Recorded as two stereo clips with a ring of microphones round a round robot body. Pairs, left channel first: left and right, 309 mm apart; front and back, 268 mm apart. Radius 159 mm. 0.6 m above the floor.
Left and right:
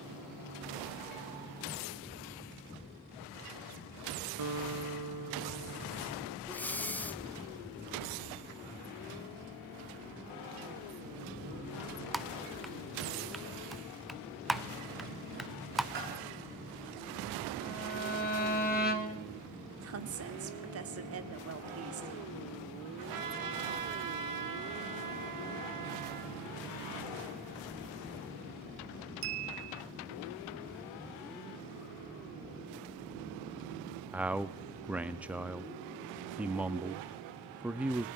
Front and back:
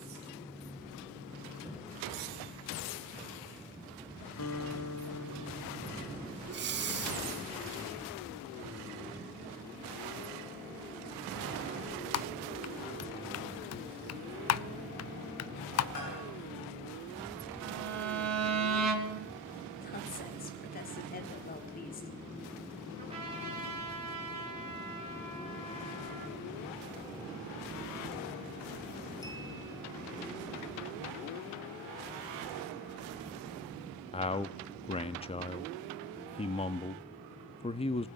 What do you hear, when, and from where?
4.4 s a guitar: 50° right, 1.6 m
6.5 s breathing: 175° left, 1.0 m
12.1 s typing on a keyboard: straight ahead, 0.6 m
15.9 s a bell: 30° right, 8.5 m
17.6 s a violin: 155° left, 2.5 m
19.8 s a woman speaking: 55° right, 2 m
23.0 s a trumpet: 110° right, 4 m
29.2 s a clink: 80° right, 0.9 m
34.1 s a man speaking: 10° right, 0.7 m